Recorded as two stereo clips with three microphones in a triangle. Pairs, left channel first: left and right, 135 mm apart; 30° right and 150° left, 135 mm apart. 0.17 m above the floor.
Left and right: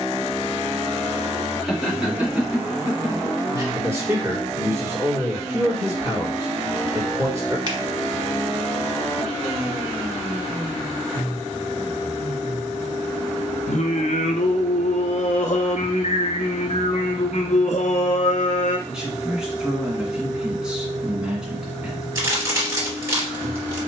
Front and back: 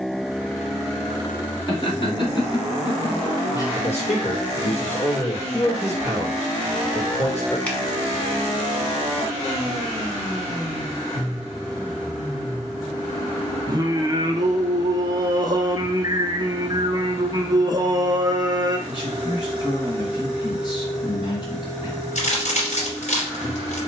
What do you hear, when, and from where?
1.7 s laughter: 5° right, 2.5 m; by 3.6 s 60° right, 1.9 m
3.7 s a man speaking: 25° right, 2.5 m
7.7 s a finger snap: 105° right, 1.1 m
13.7 s singing: 95° left, 0.7 m
18.9 s a man speaking: 10° right, 1.8 m
22.1 s a crack: 30° right, 2.5 m